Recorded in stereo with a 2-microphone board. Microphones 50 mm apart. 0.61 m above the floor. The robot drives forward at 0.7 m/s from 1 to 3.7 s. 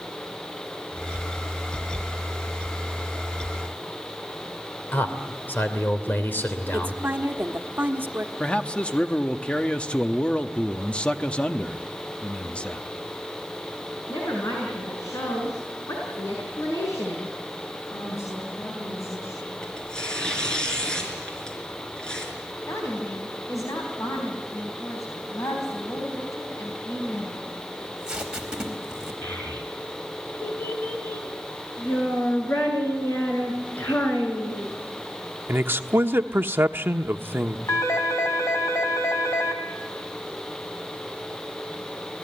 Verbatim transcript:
Ah, sighed the old lady, sitting down. It's finer than the finest work. Perhaps this river will carry us to a whirlpool and suck us under, the man said. Never mind the shows. What's the explanation? Donovan is not fond of the forest. Loves the literature and humor. You're running out of time. An exquisite perception of things.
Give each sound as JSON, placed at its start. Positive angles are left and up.
{"t": 4.9, "sound": "a man speaking", "side_deg": 40, "distance_m": 3.0}
{"t": 6.7, "sound": "a woman speaking", "side_deg": -40, "distance_m": 1.4}
{"t": 8.4, "sound": "a man speaking", "side_deg": 25, "distance_m": 0.9}
{"t": 14.1, "sound": "a woman speaking", "side_deg": 70, "distance_m": 6.5}
{"t": 17.7, "sound": "a woman speaking", "side_deg": 65, "distance_m": 8.0}
{"t": 19.6, "sound": "tearing paper", "side_deg": 15, "distance_m": 5.0}
{"t": 22.7, "sound": "a woman speaking", "side_deg": 80, "distance_m": 4.5}
{"t": 27.8, "sound": "tape being pulled", "side_deg": -15, "distance_m": 4.0}
{"t": 29.2, "sound": "a child speaking", "side_deg": 40, "distance_m": 5.0}
{"t": 35.5, "sound": "a man speaking", "side_deg": -45, "distance_m": 1.0}
{"t": 37.7, "sound": "a phone ringing", "side_deg": 80, "distance_m": 3.0}